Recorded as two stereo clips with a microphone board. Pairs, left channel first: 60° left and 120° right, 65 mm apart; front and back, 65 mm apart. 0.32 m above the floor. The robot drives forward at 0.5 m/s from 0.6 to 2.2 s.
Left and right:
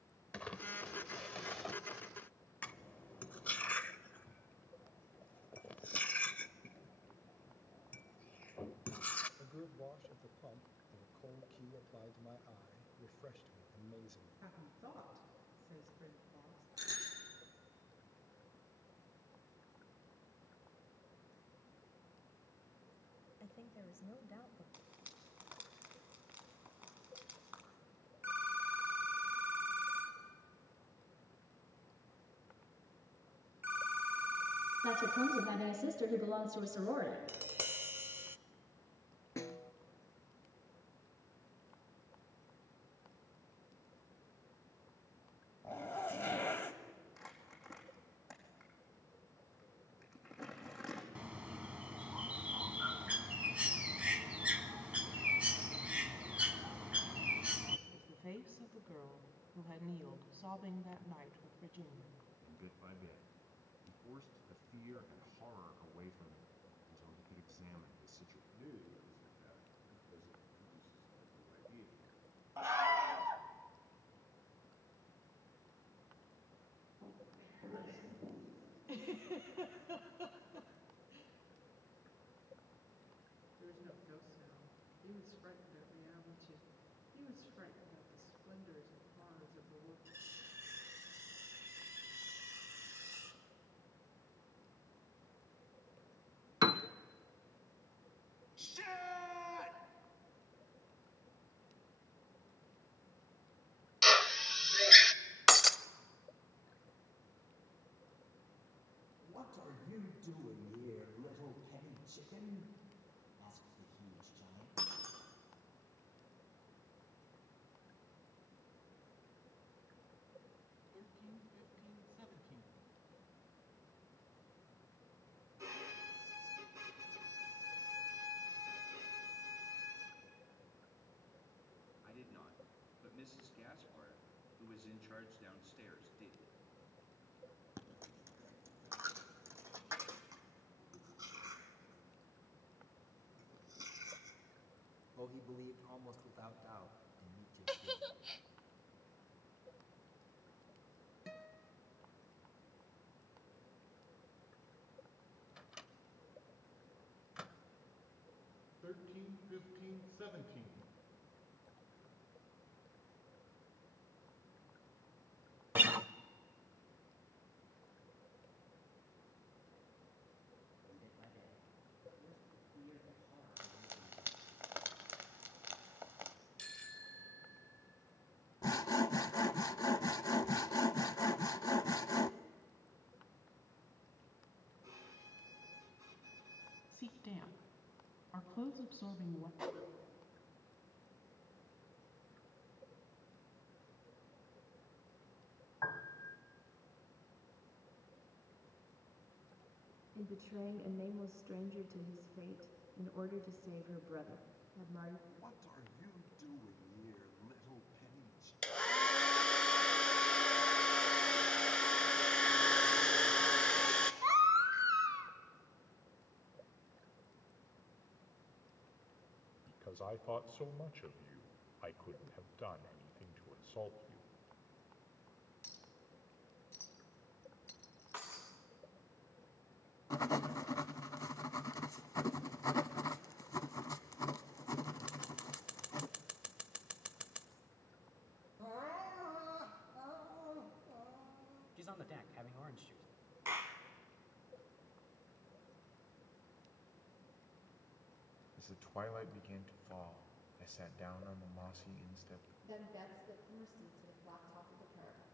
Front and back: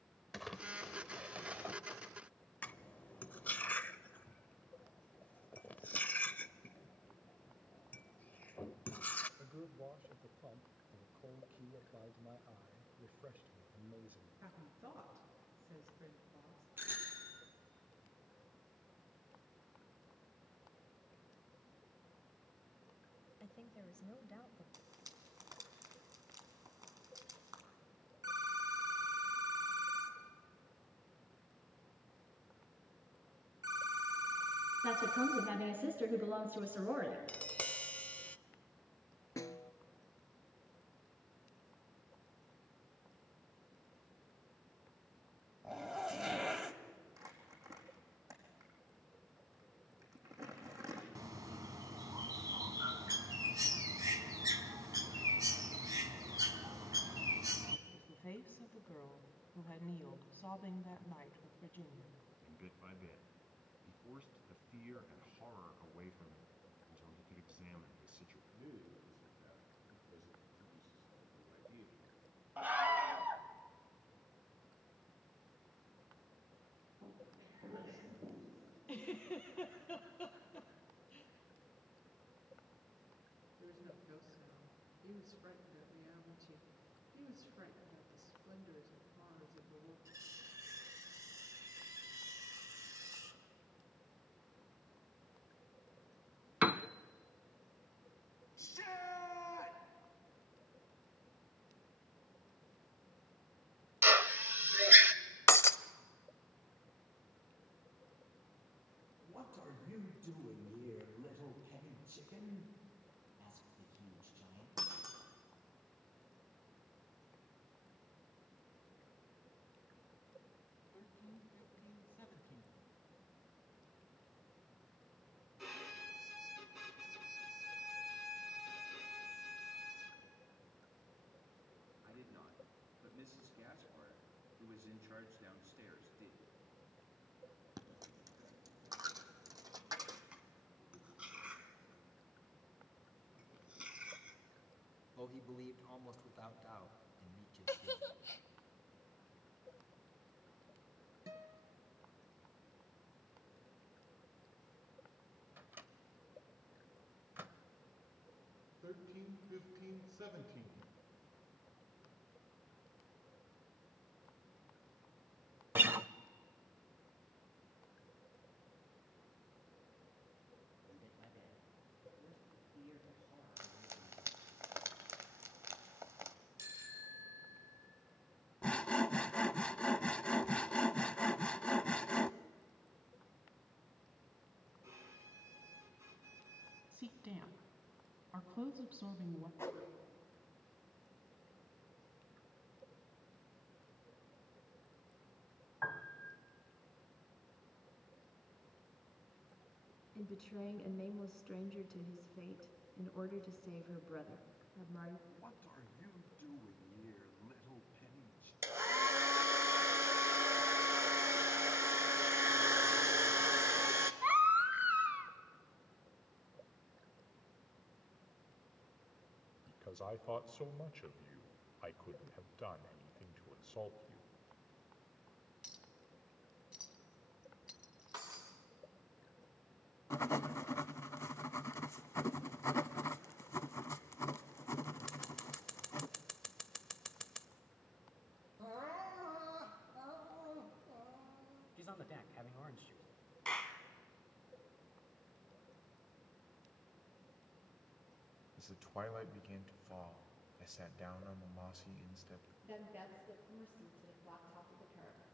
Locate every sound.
0.3 s crumpling: 90° left, 0.9 m; by 1.8 s 150° left, 1.1 m
2.6 s cutlery clinking: 30° left, 0.5 m
9.4 s a man speaking: 140° left, 1.0 m
14.4 s a woman speaking: 140° right, 4.5 m
16.8 s a bicycle bell: 125° right, 6 m
23.4 s a woman speaking: 70° left, 1.3 m
24.7 s frying: straight behind, 2.5 m
28.2 s a phone ringing: 175° right, 2.5 m
34.8 s a woman speaking: 120° right, 3.5 m
37.3 s tapping: 70° right, 0.5 m
39.4 s a snare drum: 25° left, 0.8 m
45.6 s a zipper: 105° left, 1.8 m
47.2 s crumpling: 150° left, 4.5 m
51.1 s a bird: 170° left, 1.4 m
57.9 s a woman speaking: 60° right, 2.5 m
62.4 s a man speaking: 110° right, 2.5 m
68.5 s a man speaking: 165° right, 5.5 m
72.6 s a scream: 125° right, 1.8 m
77.0 s footsteps: 160° right, 3.5 m; by 78.8 s 150° right, 6 m
78.9 s a giggle: 75° right, 4 m
83.6 s a woman speaking: 165° right, 4.5 m
90.0 s cutlery clinking: 160° right, 1.4 m
96.6 s a piano: 110° right, 0.6 m
98.6 s a shout: 35° right, 3.5 m
104.0 s a drill: 145° left, 0.8 m
105.5 s breaking glass: 30° right, 0.5 m
109.2 s a man speaking: 125° right, 9.5 m
114.8 s breaking glass: 160° right, 5 m
120.9 s a man speaking: 55° right, 3 m
125.6 s a violin: 95° right, 4 m
132.0 s a man speaking: 145° left, 4 m
137.8 s a dropped coin: 165° right, 1.4 m
140.3 s cutlery clinking: 110° right, 2.0 m
145.2 s a man speaking: 85° right, 2.5 m
147.7 s a giggle: 40° right, 0.6 m
151.3 s a guitar: 155° left, 3 m
155.6 s a microwave: 170° left, 0.8 m
158.8 s a man speaking: straight behind, 4.5 m
165.8 s a guitar: 150° right, 0.6 m
170.9 s a man speaking: 150° right, 6 m
173.6 s frying: 160° right, 1.3 m
176.6 s a bicycle bell: 140° left, 5 m
178.6 s sawing: 70° left, 0.5 m
184.8 s a violin: 140° right, 3 m
186.9 s a woman speaking: 120° left, 2 m
189.6 s a whoosh: 45° right, 2.5 m
195.8 s a piano: 70° left, 2 m
200.2 s a woman speaking: 85° right, 3 m
205.3 s a man speaking: 55° left, 1.7 m
208.6 s a hair dryer: 135° left, 1.3 m
214.2 s a baby crying: 120° right, 1.6 m
219.7 s a man speaking: 65° left, 1.0 m
225.6 s a clink: 105° left, 1.4 m
228.1 s breaking glass: straight behind, 7 m
230.1 s writing: 40° left, 0.7 m
235.1 s scissors: 70° right, 1.0 m
238.6 s crying: 155° right, 3.5 m
241.8 s a man speaking: 55° right, 1.9 m
243.4 s a clap: 75° right, 2 m
248.6 s a man speaking: 105° left, 1.3 m
252.6 s a woman speaking: 120° right, 8 m